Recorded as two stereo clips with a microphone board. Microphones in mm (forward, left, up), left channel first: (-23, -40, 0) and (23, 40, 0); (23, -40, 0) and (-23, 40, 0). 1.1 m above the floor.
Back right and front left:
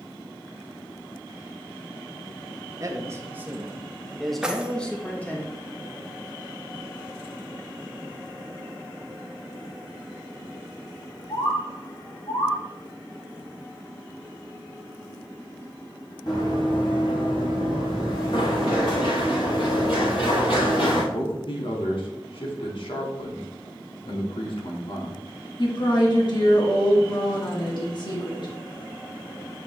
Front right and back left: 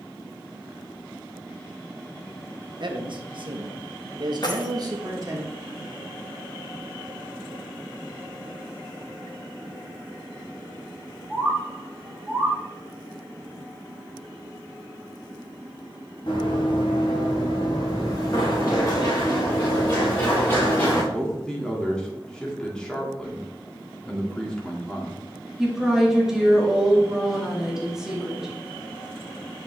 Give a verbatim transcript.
Evans, so it is General Superintendent. Both the others shifted sharply, and the priest went by. You cried your dear old groan on it in secret.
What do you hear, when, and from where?
2.8 s a man speaking: 105° left, 1.1 m; by 5.4 s 170° left, 1.8 m
4.4 s keys jangling: 20° right, 0.9 m
11.3 s a bird: 165° right, 2 m
16.3 s running footsteps: 85° right, 3 m; by 21.0 s 125° right, 7 m
21.1 s a man speaking: 140° right, 2 m
25.6 s a woman speaking: 155° right, 2 m